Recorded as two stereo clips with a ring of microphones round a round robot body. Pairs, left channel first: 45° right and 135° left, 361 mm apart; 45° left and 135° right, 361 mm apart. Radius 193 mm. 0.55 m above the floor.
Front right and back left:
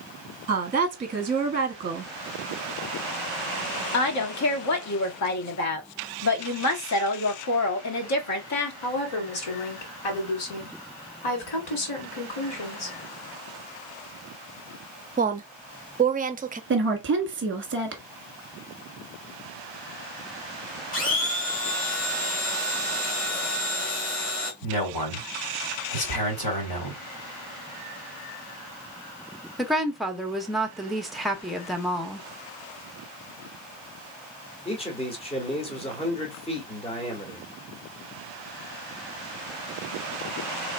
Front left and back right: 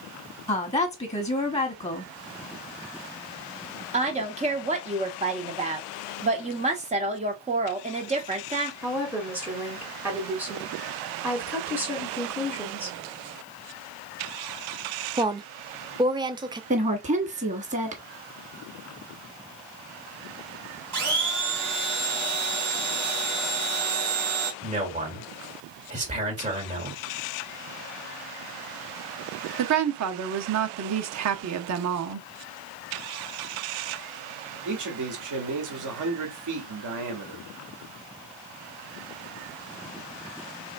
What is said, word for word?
Ah, that's because you're a radical. I don't care what you were fighting about, but you must settle your quarrel in a different fashion. However, Mister Link, added Lucy, I have come to certain conclusions. One, Oriental Captain Hortensio said. No one. His parents are unknown. The grandfather was not the least happy of them all. Each of these chimneys was a hundred feet in diameter.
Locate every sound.
0.5 s a woman speaking: 110° left, 1.0 m
3.9 s a woman speaking: 70° right, 1.3 m
8.8 s a woman speaking: 50° right, 2.5 m
15.2 s a woman speaking: 165° left, 0.6 m
16.7 s a woman speaking: 165° left, 1.3 m
20.9 s a blender: 100° right, 2.5 m
24.6 s a man speaking: 65° right, 2.5 m
29.6 s a woman speaking: 135° right, 0.9 m
34.6 s a man speaking: 115° right, 1.6 m